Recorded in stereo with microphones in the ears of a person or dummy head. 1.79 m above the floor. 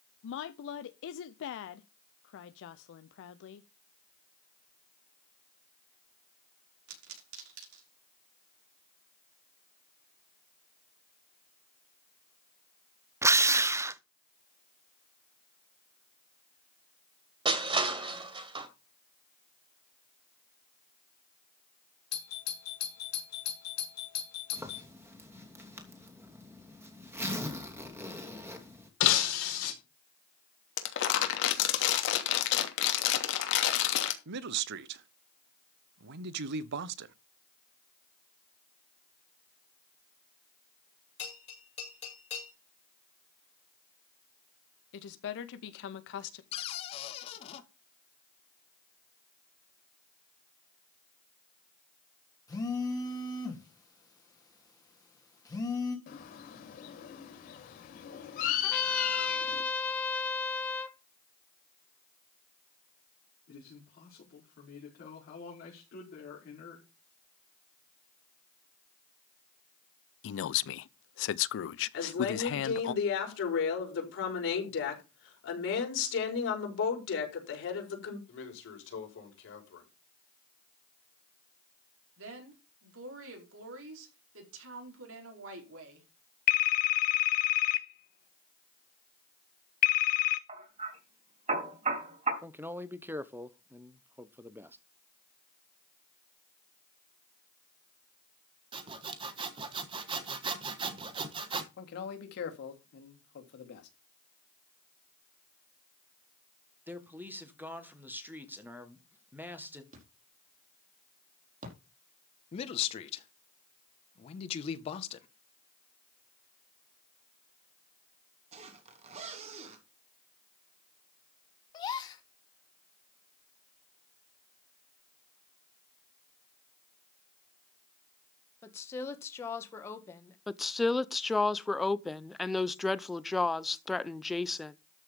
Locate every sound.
0.2 s a woman speaking: 80° left, 0.9 m
6.9 s a pop: 85° right, 6 m
13.2 s a drill: 15° right (ahead or behind), 0.5 m
17.4 s crushing: 30° right (ahead or behind), 2 m
22.1 s a doorbell: 75° left (ahead or behind), 3 m
24.5 s a zipper: 15° right (ahead or behind), 2.5 m
29.0 s breaking glass: 80° left, 4 m
30.8 s crumpling: 70° left (ahead or behind), 2.5 m
34.2 s a man speaking: 65° right (ahead or behind), 0.8 m
41.2 s a bell: 45° left (ahead or behind), 5.5 m
44.9 s a woman speaking: 75° left (ahead or behind), 1.8 m
46.5 s a cupboard door: 35° left (ahead or behind), 1.7 m
52.5 s a phone buzzing: 20° left (ahead or behind), 3 m
56.1 s a bird: 55° left (ahead or behind), 3 m
58.6 s a trumpet: 10° left (ahead or behind), 1.2 m
63.5 s a man speaking: 55° left (ahead or behind), 5 m
70.2 s a man speaking: 75° left (ahead or behind), 0.9 m
71.9 s a woman speaking: 75° left (ahead or behind), 5 m
78.3 s a man speaking: 80° left, 6 m
82.2 s a woman speaking: 85° right, 4.5 m
86.5 s a phone ringing: 55° left (ahead or behind), 1.2 m
90.5 s hammering: 40° right (ahead or behind), 4.5 m
92.4 s a man speaking: 15° right (ahead or behind), 0.8 m
98.7 s sawing: 30° right (ahead or behind), 1.3 m
101.8 s a man speaking: 70° left (ahead or behind), 3 m
106.9 s a man speaking: 10° right (ahead or behind), 1.8 m
109.9 s a thud: 45° right (ahead or behind), 5 m
112.5 s a man speaking: 35° left (ahead or behind), 1.7 m
118.5 s a zipper: 40° right (ahead or behind), 3 m
121.7 s a gasp: 25° left (ahead or behind), 1.7 m
128.6 s a woman speaking: 15° left (ahead or behind), 1.9 m
130.5 s a woman speaking: centre (ahead or behind), 0.7 m